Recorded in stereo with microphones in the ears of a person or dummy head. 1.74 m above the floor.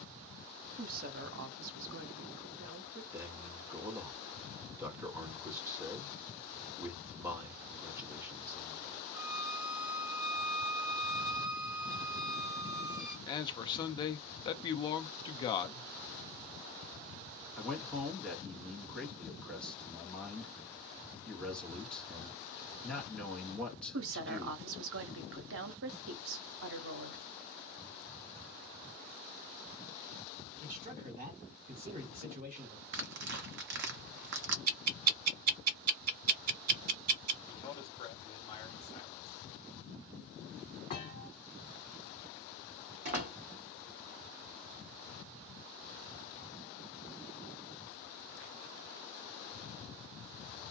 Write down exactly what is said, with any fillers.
Who said our office was going to be knocked down for good? Go along, Doctor Arnquist said, with my congratulations. As for Sunday, that belonged to God. I went home that evening greatly oppressed in my mind, irresolute, and not knowing what to do. Who said our office was going to be put down for thieves? Uttered Roland. It struck her that, considering the situation of her... He held his breath and admired the silence.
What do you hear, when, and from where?
0.8 s a woman speaking: 45° right (ahead or behind), 0.7 m; by 3.0 s 40° right (ahead or behind), 1.0 m
3.1 s a man speaking: 15° right (ahead or behind), 0.8 m
9.1 s a violin: 15° right (ahead or behind), 0.6 m
13.3 s a man speaking: 25° left (ahead or behind), 0.5 m
17.6 s a man speaking: 5° left (ahead or behind), 0.8 m
23.9 s a woman speaking: 75° right (ahead or behind), 0.8 m
30.6 s a man speaking: 40° right (ahead or behind), 1.2 m
32.9 s tearing paper: 60° right (ahead or behind), 0.5 m
34.7 s ticking: 50° right (ahead or behind), 0.9 m
37.5 s a man speaking: 30° left (ahead or behind), 1.4 m
40.9 s a thud: 40° left (ahead or behind), 1.7 m
43.0 s a door slam: 35° right (ahead or behind), 0.7 m